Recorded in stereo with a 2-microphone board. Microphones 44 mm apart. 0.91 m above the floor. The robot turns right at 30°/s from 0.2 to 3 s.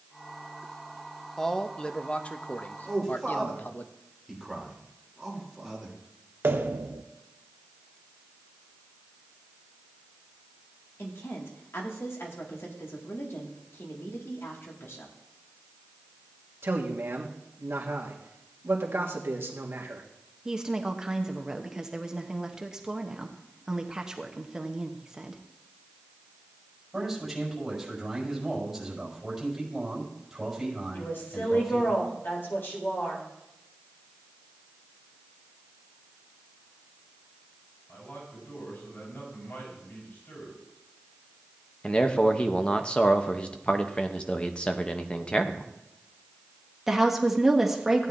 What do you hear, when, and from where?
1.4 s a man speaking: 10° left, 0.7 m; by 3.9 s 60° left, 0.7 m
2.9 s a man speaking: 5° left (ahead or behind), 3.5 m; by 6.0 s centre (ahead or behind), 3.5 m
6.4 s a pop: 55° right (ahead or behind), 0.8 m
11.0 s a woman speaking: 70° left (ahead or behind), 2.5 m
16.6 s a man speaking: 65° right (ahead or behind), 1.7 m
20.4 s a woman speaking: 15° right (ahead or behind), 1.0 m
26.9 s a man speaking: 5° right (ahead or behind), 4.5 m
30.9 s a woman speaking: 55° left (ahead or behind), 3.5 m
37.9 s a man speaking: 55° left (ahead or behind), 5.5 m
41.8 s a man speaking: 20° left (ahead or behind), 0.9 m
46.9 s a woman speaking: 5° right (ahead or behind), 1.4 m